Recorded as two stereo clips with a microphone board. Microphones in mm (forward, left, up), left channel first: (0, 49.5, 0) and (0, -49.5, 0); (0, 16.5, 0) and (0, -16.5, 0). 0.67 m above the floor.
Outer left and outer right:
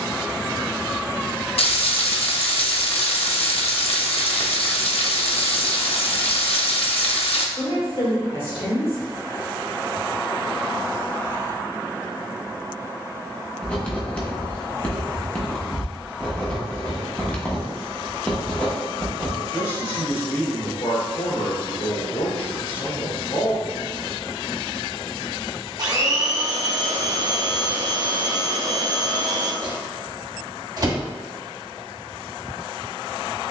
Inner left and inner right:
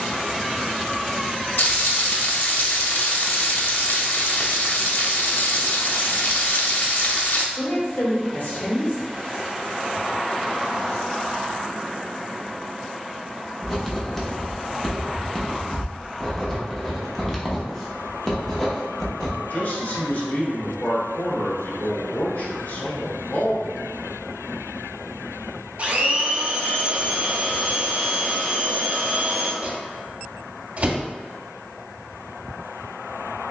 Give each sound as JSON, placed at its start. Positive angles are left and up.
{"t": 1.6, "sound": "frying", "side_deg": 80, "distance_m": 0.6}
{"t": 7.6, "sound": "a woman speaking", "side_deg": 70, "distance_m": 1.9}
{"t": 13.6, "sound": "writing", "side_deg": 15, "distance_m": 0.8}
{"t": 19.5, "sound": "a man speaking", "side_deg": 65, "distance_m": 1.3}
{"t": 25.8, "sound": "a blender", "side_deg": -45, "distance_m": 1.0}
{"t": 29.6, "sound": "a microwave", "side_deg": -45, "distance_m": 0.9}